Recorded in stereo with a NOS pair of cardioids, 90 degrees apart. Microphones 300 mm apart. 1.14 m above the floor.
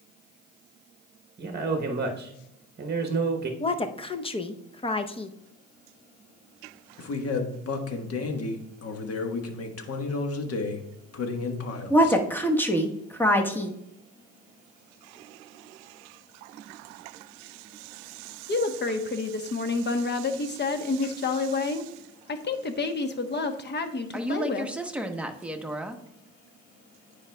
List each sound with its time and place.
1.4 s a man speaking: 35° right, 1.0 m
3.6 s a woman speaking: 20° left, 0.8 m
7.0 s a man speaking: 55° left, 1.4 m
11.9 s a woman speaking: 5° left, 1.2 m
18.5 s a woman speaking: 35° left, 1.1 m
24.1 s a woman speaking: 5° right, 1.0 m